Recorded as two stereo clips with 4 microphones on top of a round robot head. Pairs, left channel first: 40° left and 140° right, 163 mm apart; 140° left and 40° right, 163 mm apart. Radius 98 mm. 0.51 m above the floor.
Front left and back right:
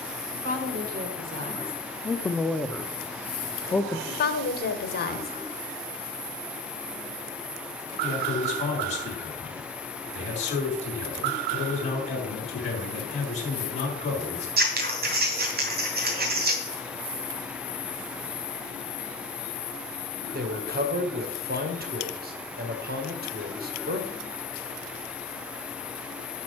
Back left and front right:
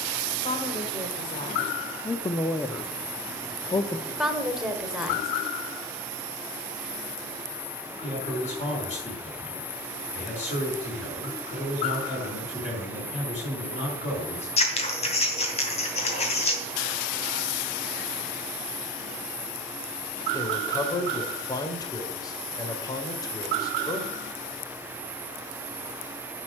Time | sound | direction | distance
0.3 | a woman speaking | 160° right | 2.5 m
2.0 | a man speaking | 110° left | 0.7 m
4.1 | a woman speaking | 45° left | 2 m
8.0 | a man speaking | 90° left | 6 m
14.6 | scissors | 170° right | 2.5 m
20.3 | a man speaking | 155° right | 2 m